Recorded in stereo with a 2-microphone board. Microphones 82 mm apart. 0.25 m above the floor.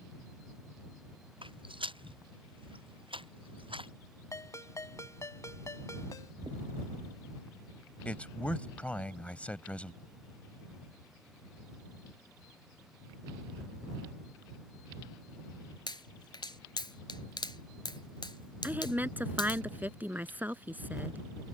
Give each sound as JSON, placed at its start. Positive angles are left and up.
{"t": 1.4, "sound": "footsteps", "side_deg": -75}
{"t": 4.3, "sound": "a ringtone", "side_deg": 40}
{"t": 6.4, "sound": "knocking", "side_deg": -60}
{"t": 8.1, "sound": "a man speaking", "side_deg": 15}
{"t": 15.9, "sound": "a pop", "side_deg": 60}
{"t": 18.6, "sound": "a woman speaking", "side_deg": -20}